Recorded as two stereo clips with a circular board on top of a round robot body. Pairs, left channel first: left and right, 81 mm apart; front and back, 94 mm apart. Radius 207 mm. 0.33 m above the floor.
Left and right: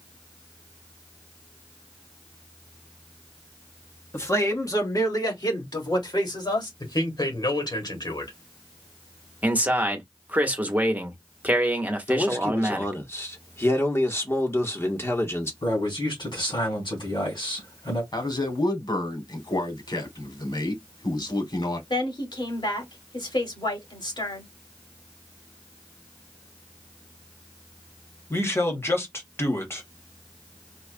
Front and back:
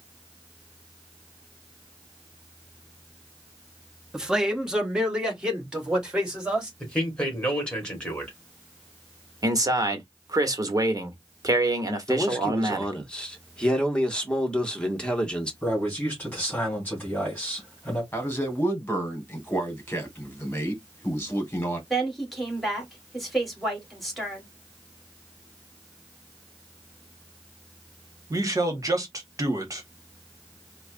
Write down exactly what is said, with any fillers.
The flames are merely a hint of what faces us. The king paid no attention to it. Inside, Chris was waiting, carrying an official automatic. Was honest. He had only a small dose of intelligence. I was used to the silence of the ice. And I... How does that wood burn? Inquired the captain of the mate, who was looking on. Then he came back, his face white and stern. We shall just do it.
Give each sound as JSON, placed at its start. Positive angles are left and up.
{"t": 4.1, "sound": "a man speaking", "azimuth_deg": 100, "distance_m": 1.6}
{"t": 6.8, "sound": "a man speaking", "azimuth_deg": 75, "distance_m": 2.5}
{"t": 9.4, "sound": "a man speaking", "azimuth_deg": -150, "distance_m": 1.4}
{"t": 12.1, "sound": "a man speaking", "azimuth_deg": 70, "distance_m": 1.6}
{"t": 15.6, "sound": "a man speaking", "azimuth_deg": 70, "distance_m": 2.5}
{"t": 18.1, "sound": "a man speaking", "azimuth_deg": 65, "distance_m": 2.5}
{"t": 21.9, "sound": "a woman speaking", "azimuth_deg": 90, "distance_m": 3.0}
{"t": 28.3, "sound": "a man speaking", "azimuth_deg": 140, "distance_m": 1.7}